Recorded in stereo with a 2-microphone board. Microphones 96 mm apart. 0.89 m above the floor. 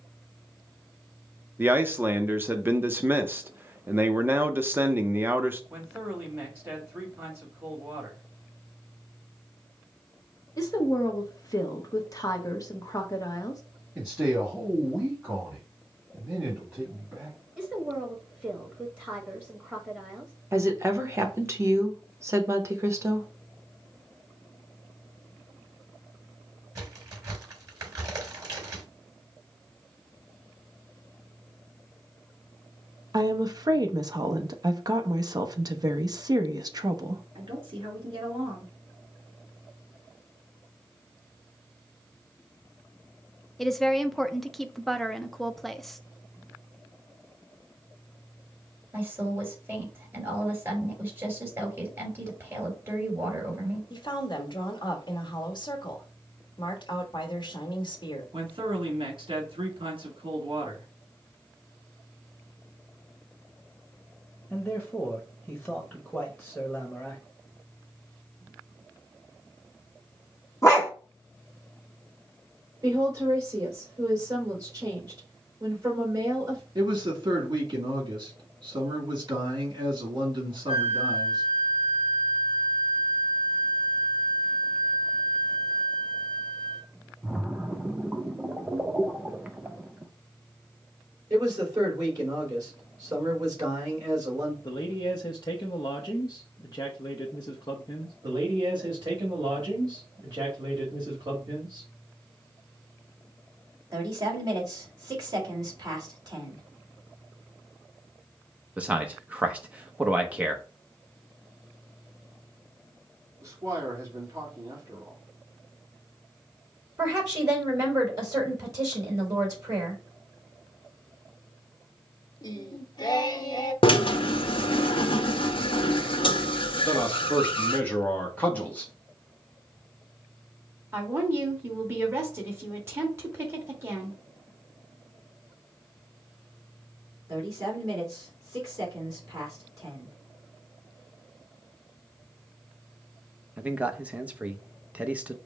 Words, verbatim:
The Icelanders had been dismissed, and they were now descending the outer... When thoroughly mixed, add three pints of cold water. Is the world filled with tigers and crocodiles? And stay a whole week on it, and then it'll take me back. Is the world filled with tigers and crocodiles? Has it ever happened to you? Said Monte Cristo. I am afraid, Miss Holland, I've got myself into very serious trouble. I don't see how we can get along. It is very important to keep the butter in a cool place. My soul was faint, and all of a sudden it was just as though he had emptied a pail of dirty water over me. He found them drawn up in a hollow circle, marked out by their shining spear. When thoroughly mixed, add three pints of cold water. And therefore he thought to quite Sir Lamorak. Behold Tiresias, who his semblance changed, when from a male of... It was the third week in August. Summer was dying as a London summer dies. It was the third week in August. Summer was dying as a London... The lady as has taken the lodgings, ejaculated Missus Clubpins. The lady as has taken the lodgings, ejaculated Missus Clubpins. Thirty-seven minutes, six seconds past ten. Besides, Christ, what do I care? The squire has been talking after all. Perhaps she then remembered a certain petition in the Lord's Prayer. Let us first measure our cudgels. I warn you, you will be arrested if you attempt to pick it again. Thirty-seven minutes, six seconds past ten. Having got his hands free, Teddy stood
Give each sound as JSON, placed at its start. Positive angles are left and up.
{"t": 1.6, "sound": "a man speaking", "side_deg": -25, "distance_m": 0.6}
{"t": 5.7, "sound": "a man speaking", "side_deg": -25, "distance_m": 2.0}
{"t": 10.6, "sound": "a woman speaking", "side_deg": 35, "distance_m": 1.0}
{"t": 13.9, "sound": "a man speaking", "side_deg": -15, "distance_m": 1.9}
{"t": 17.6, "sound": "a woman speaking", "side_deg": -15, "distance_m": 1.5}
{"t": 20.5, "sound": "a woman speaking", "side_deg": -30, "distance_m": 0.8}
{"t": 26.8, "sound": "a crack", "side_deg": -35, "distance_m": 3.0}
{"t": 33.1, "sound": "a woman speaking", "side_deg": -45, "distance_m": 0.6}
{"t": 37.4, "sound": "a woman speaking", "side_deg": -60, "distance_m": 2.0}
{"t": 43.6, "sound": "a woman speaking", "side_deg": 5, "distance_m": 0.5}
{"t": 48.9, "sound": "a woman speaking", "side_deg": -25, "distance_m": 3.0}
{"t": 53.9, "sound": "a woman speaking", "side_deg": 50, "distance_m": 1.5}
{"t": 58.3, "sound": "a man speaking", "side_deg": -65, "distance_m": 1.8}
{"t": 64.5, "sound": "a man speaking", "side_deg": 10, "distance_m": 1.1}
{"t": 70.6, "sound": "a dog barking", "side_deg": 35, "distance_m": 1.3}
{"t": 72.8, "sound": "a woman speaking", "side_deg": -40, "distance_m": 2.5}
{"t": 76.8, "sound": "a man speaking", "side_deg": -55, "distance_m": 2.0}
{"t": 80.7, "sound": "a flute", "side_deg": -50, "distance_m": 3.0}
{"t": 87.2, "sound": "a splash", "side_deg": -15, "distance_m": 0.6}
{"t": 91.3, "sound": "a man speaking", "side_deg": -40, "distance_m": 2.5}
{"t": 94.6, "sound": "a man speaking", "side_deg": 45, "distance_m": 0.8}
{"t": 98.2, "sound": "a man speaking", "side_deg": -50, "distance_m": 1.9}
{"t": 103.9, "sound": "a woman speaking", "side_deg": -45, "distance_m": 2.0}
{"t": 108.8, "sound": "a man speaking", "side_deg": -15, "distance_m": 0.6}
{"t": 113.4, "sound": "a man speaking", "side_deg": -35, "distance_m": 1.6}
{"t": 117.0, "sound": "a woman speaking", "side_deg": -35, "distance_m": 3.0}
{"t": 122.4, "sound": "singing", "side_deg": 45, "distance_m": 0.7}
{"t": 123.8, "sound": "a drill", "side_deg": 65, "distance_m": 0.6}
{"t": 126.9, "sound": "a man speaking", "side_deg": 15, "distance_m": 1.0}
{"t": 130.9, "sound": "a woman speaking", "side_deg": -25, "distance_m": 1.6}
{"t": 137.3, "sound": "a woman speaking", "side_deg": -40, "distance_m": 2.5}
{"t": 143.6, "sound": "a man speaking", "side_deg": -15, "distance_m": 0.6}